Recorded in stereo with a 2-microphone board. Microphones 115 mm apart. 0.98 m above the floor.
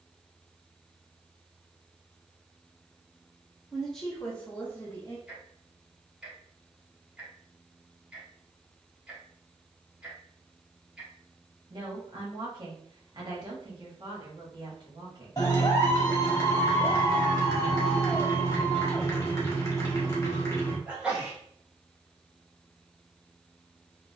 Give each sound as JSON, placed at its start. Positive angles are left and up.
{"t": 3.7, "sound": "a woman speaking", "side_deg": 0, "distance_m": 1.9}
{"t": 5.3, "sound": "ticking", "side_deg": -10, "distance_m": 2.0}
{"t": 11.7, "sound": "a woman speaking", "side_deg": -40, "distance_m": 2.0}
{"t": 15.4, "sound": "a clap", "side_deg": 25, "distance_m": 1.7}
{"t": 20.9, "sound": "a sneeze", "side_deg": -10, "distance_m": 1.7}